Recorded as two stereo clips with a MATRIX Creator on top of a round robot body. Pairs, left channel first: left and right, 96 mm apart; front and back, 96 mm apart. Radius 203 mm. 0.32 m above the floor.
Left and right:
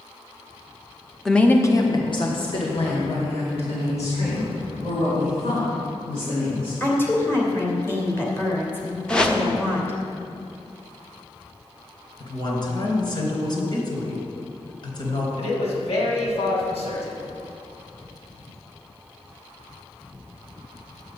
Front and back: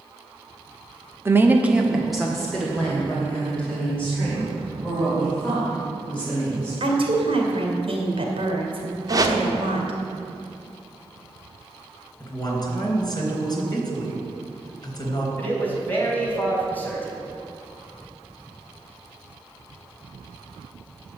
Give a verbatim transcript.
The main encampment was on a spit of land running down into the main stream, or what we thought was the maze. I'm too high for anything but birds, and that's what I want. At one time, the center was in Italy. That's enough. But it was very far from certain.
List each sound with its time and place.
1.2 s a woman speaking: 175° left, 1.3 m; by 6.7 s 75° left, 8 m
6.8 s a woman speaking: 155° left, 3 m
9.1 s a whoosh: 165° left, 1.3 m
12.2 s a woman speaking: 50° left, 3.5 m
15.4 s a man speaking: 70° left, 3.5 m